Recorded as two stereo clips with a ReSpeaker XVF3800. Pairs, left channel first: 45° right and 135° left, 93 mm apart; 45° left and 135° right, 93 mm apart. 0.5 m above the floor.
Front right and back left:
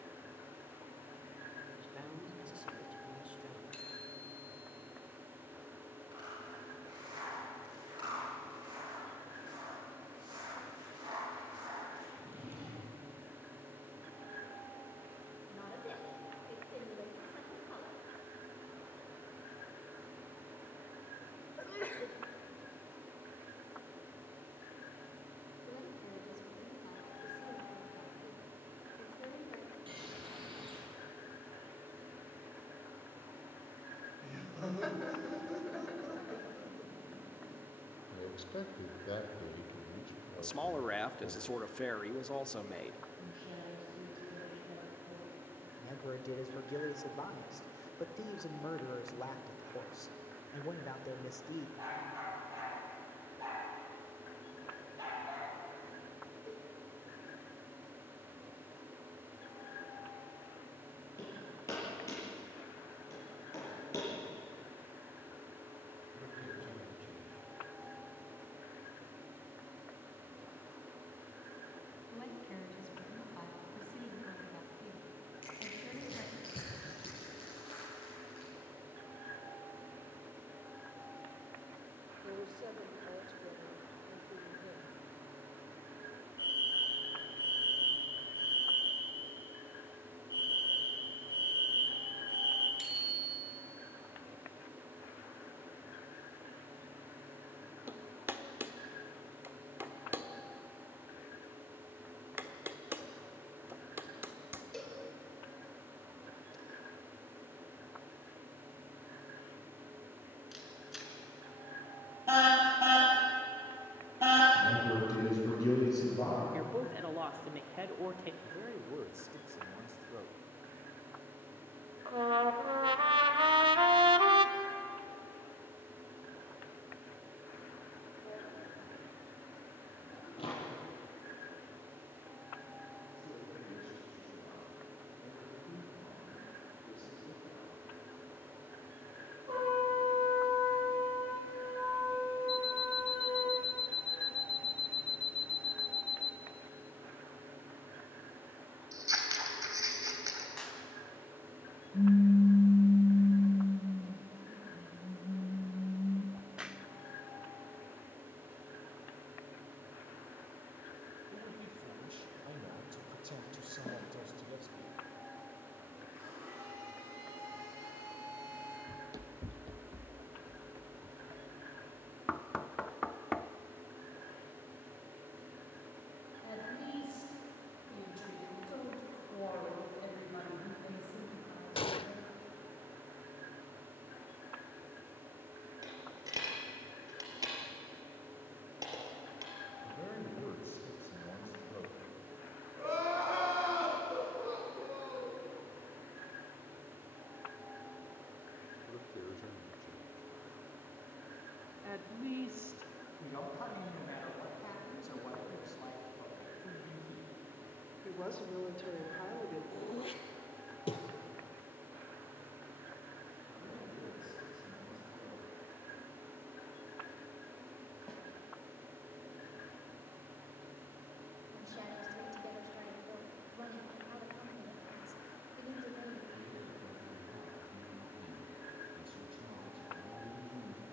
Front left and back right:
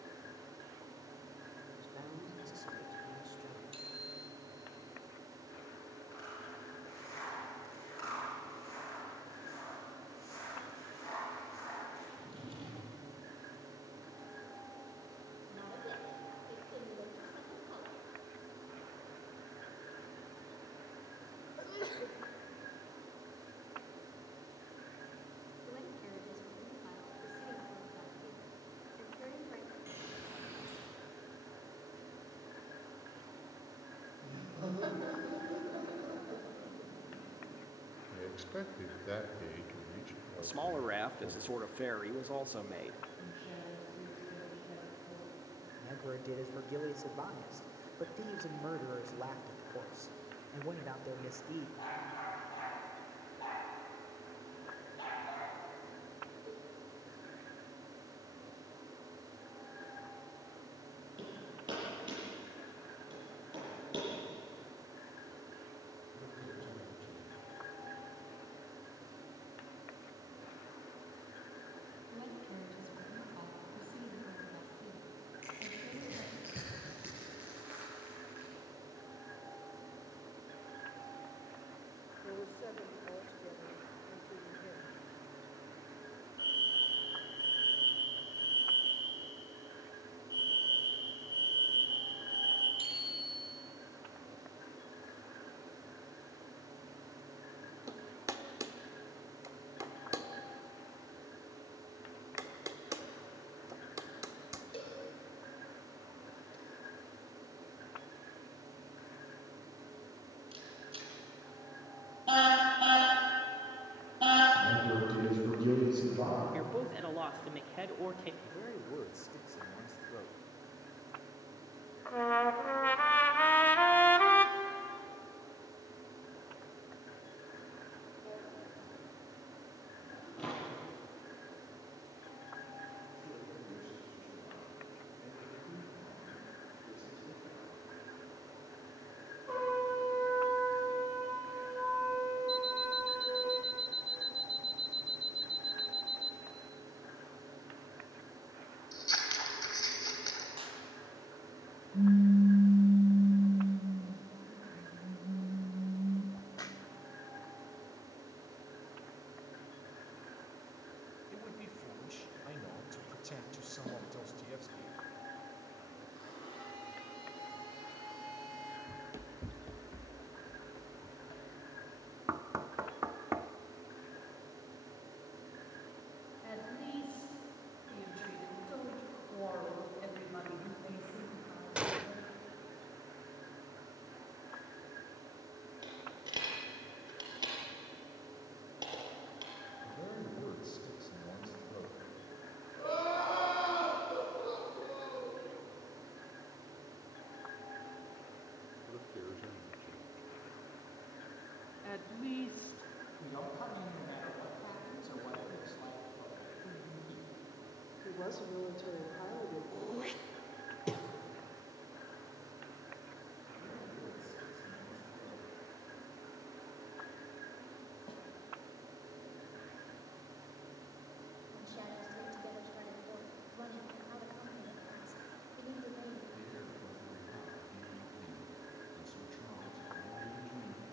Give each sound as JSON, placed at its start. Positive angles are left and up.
{"t": 1.7, "sound": "a man speaking", "azimuth_deg": -155, "distance_m": 1.6}
{"t": 3.7, "sound": "a bicycle bell", "azimuth_deg": -120, "distance_m": 3.0}
{"t": 6.1, "sound": "a zipper", "azimuth_deg": 100, "distance_m": 10.0}
{"t": 12.2, "sound": "a drawer", "azimuth_deg": -155, "distance_m": 4.5}
{"t": 15.5, "sound": "a woman speaking", "azimuth_deg": -115, "distance_m": 2.0}
{"t": 21.6, "sound": "a sneeze", "azimuth_deg": 25, "distance_m": 1.5}
{"t": 25.6, "sound": "a woman speaking", "azimuth_deg": -35, "distance_m": 1.9}
{"t": 29.9, "sound": "a bird", "azimuth_deg": 160, "distance_m": 4.0}
{"t": 34.2, "sound": "laughter", "azimuth_deg": -135, "distance_m": 2.0}
{"t": 38.1, "sound": "a man speaking", "azimuth_deg": -45, "distance_m": 1.8}
{"t": 40.4, "sound": "a man speaking", "azimuth_deg": -110, "distance_m": 0.7}
{"t": 43.2, "sound": "a woman speaking", "azimuth_deg": 110, "distance_m": 9.5}
{"t": 45.8, "sound": "a man speaking", "azimuth_deg": -85, "distance_m": 1.3}
{"t": 51.8, "sound": "a dog barking", "azimuth_deg": 85, "distance_m": 6.5}
{"t": 56.5, "sound": "a cowbell", "azimuth_deg": -105, "distance_m": 4.0}
{"t": 61.2, "sound": "hammering", "azimuth_deg": -100, "distance_m": 7.5}
{"t": 66.2, "sound": "a man speaking", "azimuth_deg": -150, "distance_m": 3.0}
{"t": 72.1, "sound": "a woman speaking", "azimuth_deg": -120, "distance_m": 3.5}
{"t": 75.4, "sound": "crushing", "azimuth_deg": -65, "distance_m": 9.0}
{"t": 82.2, "sound": "a woman speaking", "azimuth_deg": 110, "distance_m": 1.6}
{"t": 86.4, "sound": "a fire alarm", "azimuth_deg": -90, "distance_m": 4.0}
{"t": 92.8, "sound": "a bicycle bell", "azimuth_deg": -140, "distance_m": 5.0}
{"t": 97.9, "sound": "hammering", "azimuth_deg": -170, "distance_m": 1.2}
{"t": 104.7, "sound": "a cowbell", "azimuth_deg": 40, "distance_m": 4.5}
{"t": 110.5, "sound": "a camera shutter", "azimuth_deg": -135, "distance_m": 4.5}
{"t": 112.3, "sound": "a car horn", "azimuth_deg": -160, "distance_m": 6.0}
{"t": 114.5, "sound": "a man speaking", "azimuth_deg": -95, "distance_m": 7.5}
{"t": 116.5, "sound": "a woman speaking", "azimuth_deg": 165, "distance_m": 0.7}
{"t": 118.4, "sound": "a man speaking", "azimuth_deg": 90, "distance_m": 1.2}
{"t": 122.0, "sound": "a trumpet", "azimuth_deg": 115, "distance_m": 1.1}
{"t": 128.2, "sound": "a drawer", "azimuth_deg": -35, "distance_m": 6.5}
{"t": 133.2, "sound": "a man speaking", "azimuth_deg": -55, "distance_m": 9.5}
{"t": 139.5, "sound": "a trumpet", "azimuth_deg": 145, "distance_m": 6.5}
{"t": 142.5, "sound": "an alarm clock", "azimuth_deg": -50, "distance_m": 1.2}
{"t": 148.9, "sound": "scissors", "azimuth_deg": 85, "distance_m": 2.5}
{"t": 150.6, "sound": "a clap", "azimuth_deg": -125, "distance_m": 3.0}
{"t": 151.9, "sound": "a pop", "azimuth_deg": -105, "distance_m": 1.2}
{"t": 156.3, "sound": "a crack", "azimuth_deg": 60, "distance_m": 0.7}
{"t": 161.3, "sound": "a man speaking", "azimuth_deg": 135, "distance_m": 1.9}
{"t": 163.9, "sound": "a snare drum", "azimuth_deg": -110, "distance_m": 4.0}
{"t": 166.2, "sound": "a blender", "azimuth_deg": 75, "distance_m": 6.0}
{"t": 168.9, "sound": "running footsteps", "azimuth_deg": -160, "distance_m": 0.9}
{"t": 172.3, "sound": "knocking", "azimuth_deg": -120, "distance_m": 0.6}
{"t": 176.4, "sound": "a woman speaking", "azimuth_deg": -30, "distance_m": 3.0}
{"t": 181.8, "sound": "a gunshot", "azimuth_deg": -55, "distance_m": 0.6}
{"t": 185.8, "sound": "a dropped coin", "azimuth_deg": -175, "distance_m": 3.5}
{"t": 189.8, "sound": "a man speaking", "azimuth_deg": 20, "distance_m": 3.0}
{"t": 192.8, "sound": "crying", "azimuth_deg": 75, "distance_m": 5.5}
{"t": 198.9, "sound": "a man speaking", "azimuth_deg": -75, "distance_m": 1.0}
{"t": 201.8, "sound": "a woman speaking", "azimuth_deg": 100, "distance_m": 1.0}
{"t": 203.2, "sound": "a man speaking", "azimuth_deg": 5, "distance_m": 4.0}
{"t": 208.0, "sound": "a woman speaking", "azimuth_deg": 30, "distance_m": 1.7}
{"t": 209.7, "sound": "throat clearing", "azimuth_deg": -35, "distance_m": 1.9}
{"t": 213.5, "sound": "a man speaking", "azimuth_deg": 170, "distance_m": 6.0}
{"t": 218.1, "sound": "a snare drum", "azimuth_deg": 35, "distance_m": 2.5}
{"t": 221.5, "sound": "a woman speaking", "azimuth_deg": -175, "distance_m": 3.0}
{"t": 226.3, "sound": "a man speaking", "azimuth_deg": 130, "distance_m": 3.5}